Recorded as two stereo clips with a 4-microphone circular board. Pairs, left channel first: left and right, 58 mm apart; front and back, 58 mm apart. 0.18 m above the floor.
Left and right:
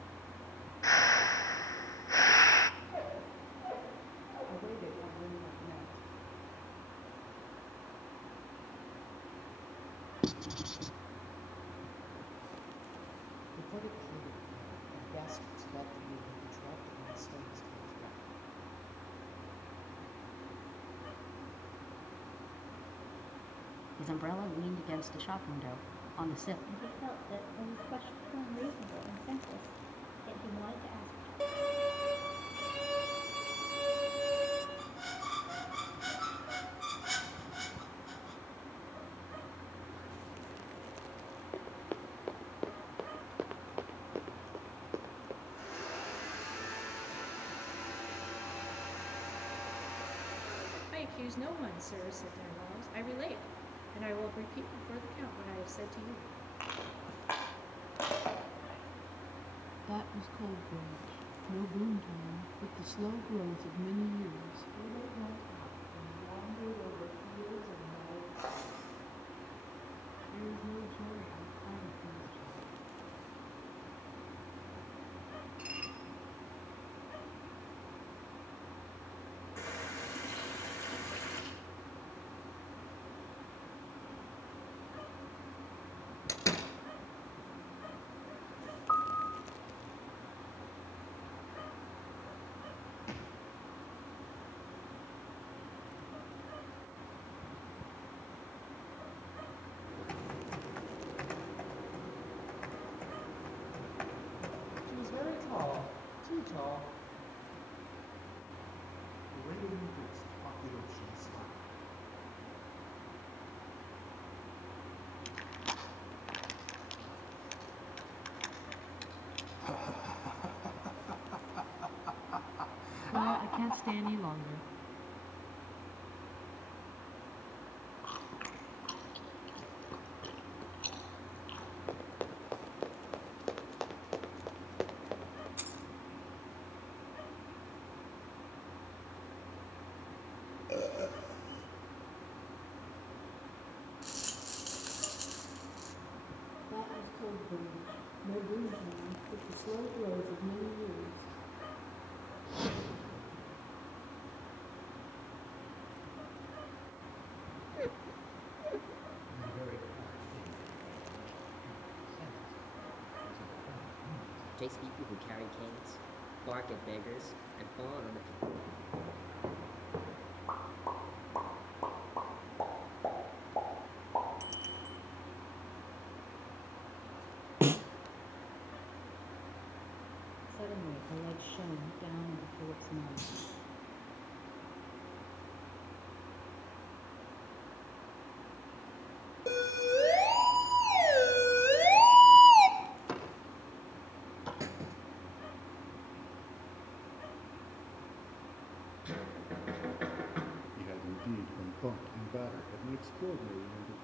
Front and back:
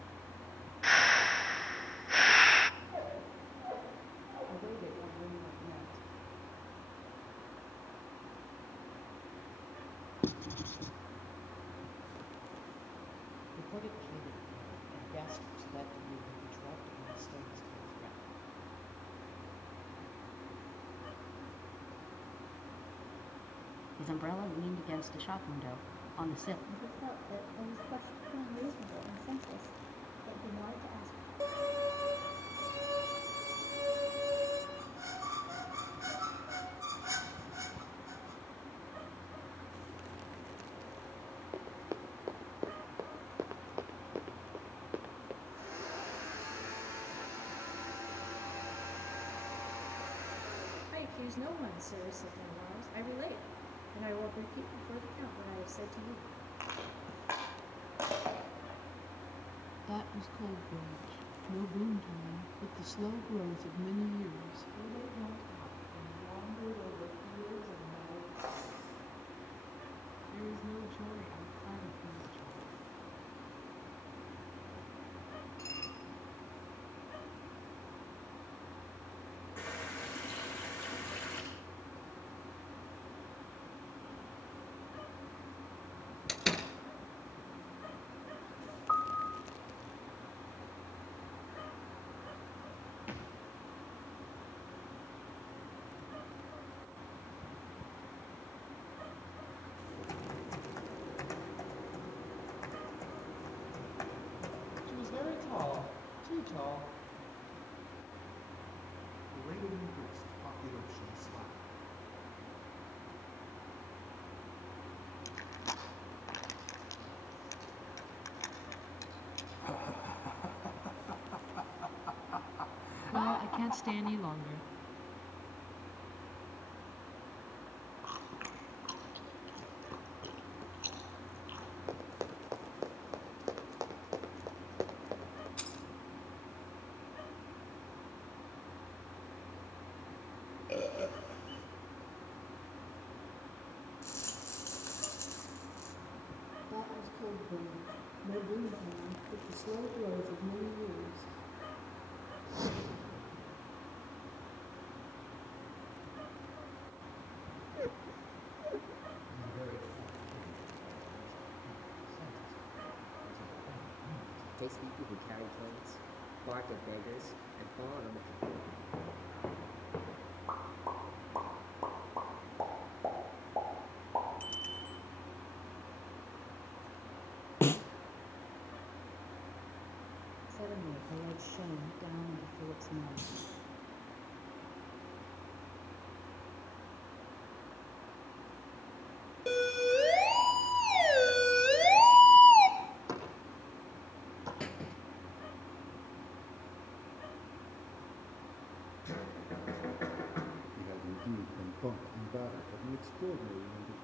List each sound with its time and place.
0.8 s breathing: 85° left, 0.7 m
2.8 s a squeak: 140° left, 9 m
4.5 s a woman speaking: 140° left, 7.5 m
10.2 s writing: 15° right, 0.5 m
13.6 s a man speaking: 65° left, 5 m
24.0 s a woman speaking: 40° left, 1.5 m
26.7 s a woman speaking: 150° left, 5.5 m
31.4 s a violin: 170° right, 3.5 m
34.8 s a squeak: straight behind, 2 m
41.5 s running footsteps: 140° left, 1.3 m; by 45.4 s 120° right, 1.9 m
45.5 s a blender: 130° left, 10 m
50.9 s a woman speaking: straight behind, 3.5 m
56.6 s crushing: 135° left, 8 m
59.9 s a woman speaking: 85° right, 1.0 m
64.8 s a woman speaking: 80° left, 8 m
68.3 s a drawer: 130° left, 7 m
70.3 s a woman speaking: 95° left, 1.7 m
75.6 s dishes clattering: 25° right, 2 m
79.6 s a running tap: 50° left, 8.5 m
86.3 s a door slam: 85° left, 2 m
88.9 s a piano: 65° left, 0.5 m
93.1 s a thud: 120° left, 7 m
99.9 s typing on a keyboard: 20° left, 3 m
104.9 s a woman speaking: 60° left, 5.5 m
109.3 s a man speaking: 95° left, 7.5 m
115.2 s crushing: 15° left, 2.5 m
119.6 s laughter: 30° left, 1.9 m
123.1 s a woman speaking: 85° right, 1.2 m
128.0 s chewing: 145° left, 2.5 m
131.9 s running footsteps: 145° left, 2 m; by 135.5 s 165° right, 2 m
135.6 s keys jangling: 60° right, 1.0 m
140.7 s a bird: 65° left, 3.5 m
144.0 s a rattle: straight ahead, 2.5 m
146.7 s a woman speaking: 145° left, 6.5 m
152.5 s a whoosh: straight behind, 6 m
157.6 s a squeak: 165° right, 0.7 m
159.3 s a man speaking: 155° right, 4.5 m
164.6 s a man speaking: straight behind, 2.5 m
168.4 s footsteps: 95° right, 0.9 m; by 170.4 s 55° right, 1.8 m
170.5 s a pop: 130° left, 8 m
174.4 s a bicycle bell: 60° right, 2.5 m
177.6 s a snare drum: 45° right, 0.8 m
180.5 s a woman speaking: 145° left, 3.5 m
183.2 s a clunk: 125° left, 8.5 m
189.5 s a siren: 85° left, 4.5 m; by 192.7 s 25° right, 1.3 m
192.8 s a door slam: 165° left, 5 m
194.6 s a squeak: 75° right, 0.8 m
199.1 s knocking: 25° right, 2 m
200.8 s a man speaking: 175° left, 4 m